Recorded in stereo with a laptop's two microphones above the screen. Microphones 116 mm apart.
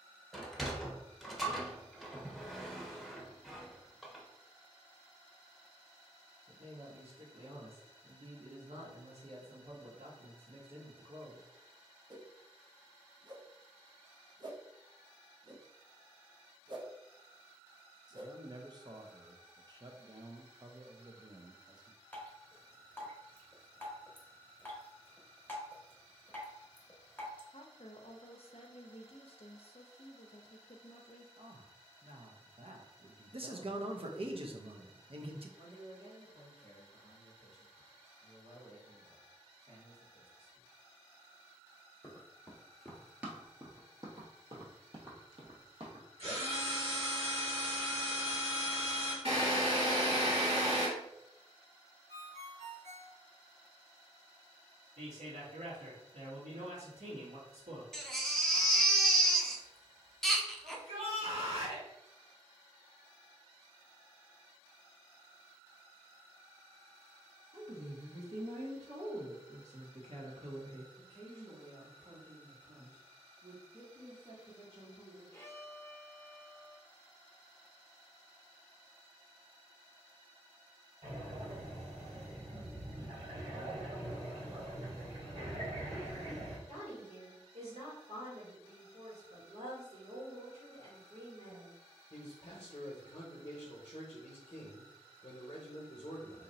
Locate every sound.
0.3 s a sliding door: centre (ahead or behind), 0.8 m
6.5 s a man speaking: 60° right (ahead or behind), 1.2 m
12.1 s a whoosh: 40° right (ahead or behind), 0.7 m
18.1 s a man speaking: 35° right (ahead or behind), 0.6 m
22.1 s dripping: 15° left (ahead or behind), 0.7 m
27.5 s a woman speaking: 55° left (ahead or behind), 0.5 m
31.4 s a man speaking: 60° right (ahead or behind), 0.8 m
33.3 s a man speaking: 55° right (ahead or behind), 0.6 m
35.6 s a man speaking: 75° right (ahead or behind), 1.8 m
42.0 s running footsteps: 15° left (ahead or behind), 1.1 m; by 46.0 s 55° right (ahead or behind), 1.8 m
46.2 s a drill: 55° right (ahead or behind), 1.8 m
49.2 s a drill: 60° right (ahead or behind), 1.9 m
52.1 s a ringtone: 85° right, 1.3 m
55.0 s a man speaking: 75° right (ahead or behind), 1.6 m
57.9 s a baby crying: 5° left (ahead or behind), 0.7 m
60.6 s a shout: 60° right (ahead or behind), 1.9 m
67.5 s a woman speaking: 75° right (ahead or behind), 1.3 m
71.0 s a woman speaking: 45° right (ahead or behind), 1.6 m
75.3 s a violin: 20° left (ahead or behind), 0.7 m
81.0 s breathing: 60° right (ahead or behind), 1.7 m
86.7 s a woman speaking: 65° right (ahead or behind), 2.0 m
92.1 s a man speaking: 55° left (ahead or behind), 0.8 m